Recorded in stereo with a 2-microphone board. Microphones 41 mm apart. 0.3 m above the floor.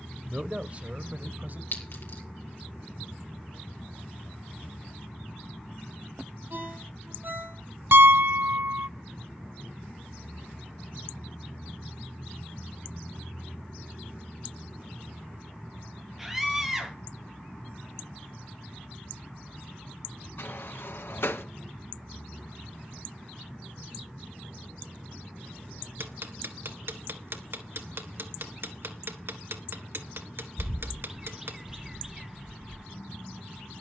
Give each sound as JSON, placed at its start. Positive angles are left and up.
{"t": 0.3, "sound": "a man speaking", "side_deg": -20, "distance_m": 1.1}
{"t": 1.7, "sound": "a clink", "side_deg": 60, "distance_m": 6.0}
{"t": 6.5, "sound": "a ringtone", "side_deg": -55, "distance_m": 6.0}
{"t": 7.9, "sound": "a piano", "side_deg": -60, "distance_m": 0.8}
{"t": 16.2, "sound": "a scream", "side_deg": -5, "distance_m": 7.5}
{"t": 20.4, "sound": "a sliding door", "side_deg": 70, "distance_m": 2.0}
{"t": 26.0, "sound": "ticking", "side_deg": -65, "distance_m": 1.7}
{"t": 30.6, "sound": "a bird", "side_deg": -10, "distance_m": 0.7}